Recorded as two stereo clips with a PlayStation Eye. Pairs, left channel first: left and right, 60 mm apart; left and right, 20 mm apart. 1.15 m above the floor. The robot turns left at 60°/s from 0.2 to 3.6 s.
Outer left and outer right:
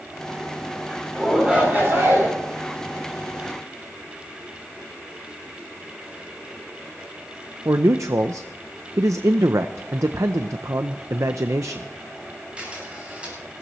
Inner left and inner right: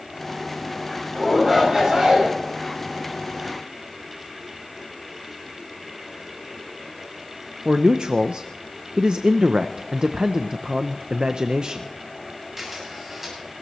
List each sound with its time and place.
1.1 s a shout: straight ahead, 9.5 m; by 2.3 s 65° right, 9.5 m
7.7 s a man speaking: 60° right (ahead or behind), 0.6 m
12.6 s a camera shutter: 20° right (ahead or behind), 8 m